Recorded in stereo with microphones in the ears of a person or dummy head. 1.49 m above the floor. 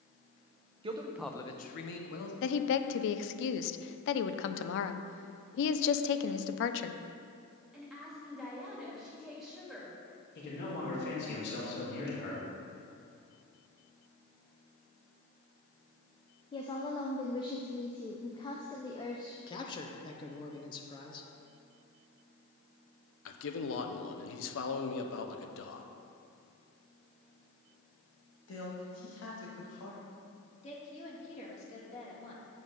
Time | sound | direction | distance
0.8 | a man speaking | 20° right (ahead or behind) | 0.8 m
2.4 | a woman speaking | 65° left (ahead or behind) | 0.5 m
7.7 | a woman speaking | 5° left (ahead or behind) | 2 m
10.3 | a man speaking | 55° left (ahead or behind) | 2 m
16.5 | a woman speaking | 35° left (ahead or behind) | 0.6 m
19.5 | a man speaking | 15° left (ahead or behind) | 0.6 m
23.2 | a man speaking | 65° left (ahead or behind) | 0.8 m
28.5 | a man speaking | 85° left | 1.9 m
30.6 | a woman speaking | 30° left (ahead or behind) | 2 m